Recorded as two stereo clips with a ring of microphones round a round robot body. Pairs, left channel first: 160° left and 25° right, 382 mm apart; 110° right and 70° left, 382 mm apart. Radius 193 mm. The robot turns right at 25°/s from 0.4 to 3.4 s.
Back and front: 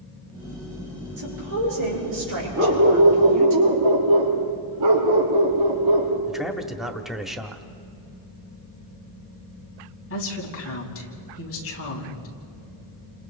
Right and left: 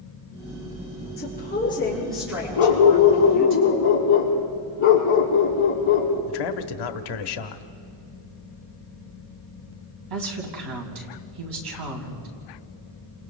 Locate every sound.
1.2 s a woman speaking: 45° right, 9 m; by 3.6 s 10° left, 9 m
2.6 s a dog barking: 70° right, 5 m; by 6.2 s 50° right, 5 m
6.3 s a man speaking: 110° right, 1.3 m
10.1 s a woman speaking: 100° left, 4 m